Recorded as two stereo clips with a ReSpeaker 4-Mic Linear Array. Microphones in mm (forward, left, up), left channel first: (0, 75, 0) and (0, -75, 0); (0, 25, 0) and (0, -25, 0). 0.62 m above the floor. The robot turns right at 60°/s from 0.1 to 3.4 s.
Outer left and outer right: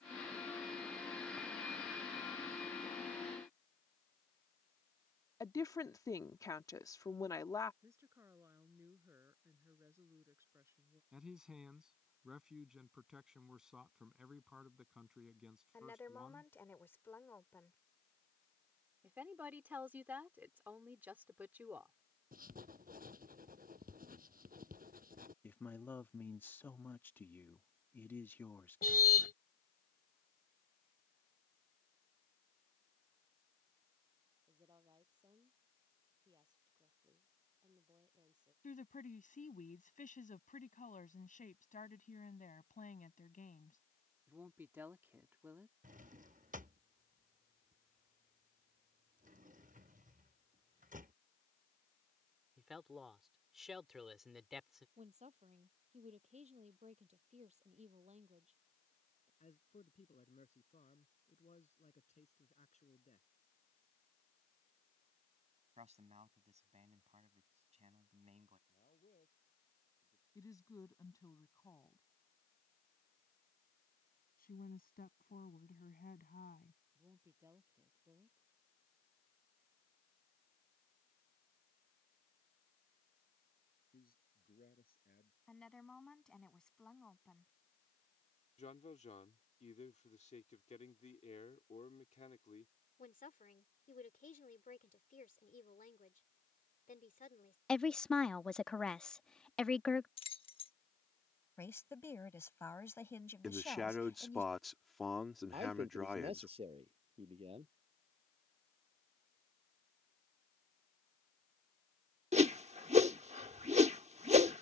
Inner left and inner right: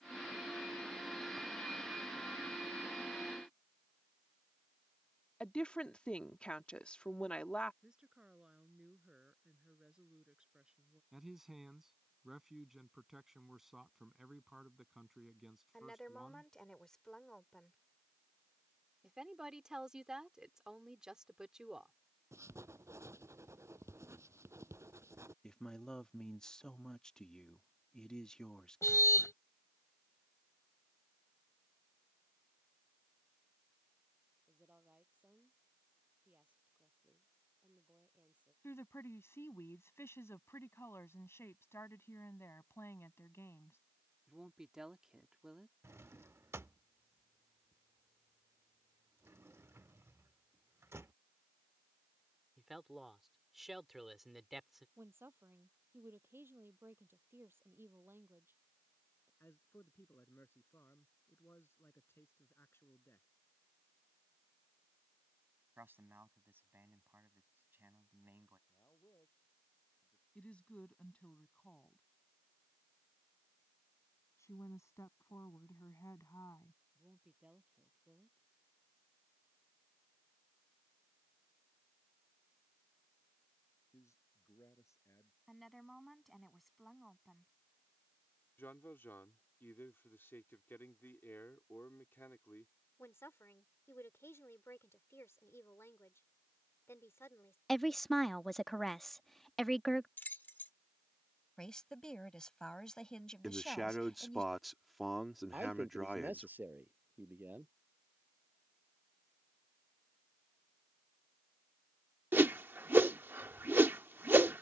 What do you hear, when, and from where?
5.4 s a woman speaking: 25° left (ahead or behind)
7.8 s a woman speaking: 20° right (ahead or behind)
11.1 s a man speaking: 5° right (ahead or behind)
15.7 s a woman speaking: 15° left (ahead or behind)
19.0 s a woman speaking: 10° right (ahead or behind)
22.3 s writing: 70° right (ahead or behind)
25.4 s a man speaking: 15° left (ahead or behind)
28.8 s a car horn: 80° left
34.5 s a woman speaking: 30° right (ahead or behind)
38.6 s a woman speaking: 60° left (ahead or behind)
44.3 s a woman speaking: 15° right (ahead or behind)
45.8 s a drawer: 60° right (ahead or behind)
52.6 s a man speaking: centre (ahead or behind)
55.0 s a woman speaking: 50° right (ahead or behind)
59.4 s a man speaking: 50° left (ahead or behind)
65.8 s a man speaking: 50° right (ahead or behind)
68.7 s a man speaking: 75° left (ahead or behind)
70.3 s a woman speaking: 25° left (ahead or behind)
74.4 s a woman speaking: 80° left
77.0 s a woman speaking: 20° right (ahead or behind)
83.9 s a man speaking: 80° left
85.5 s a woman speaking: 5° left (ahead or behind)
88.6 s a man speaking: 50° left (ahead or behind)
93.0 s a woman speaking: 60° left (ahead or behind)
97.7 s a woman speaking: 5° left (ahead or behind)
100.2 s keys jangling: 35° left (ahead or behind)
101.6 s a woman speaking: 15° left (ahead or behind)
103.4 s a man speaking: centre (ahead or behind)
105.5 s a man speaking: 40° right (ahead or behind)
112.3 s a whoosh: 50° right (ahead or behind)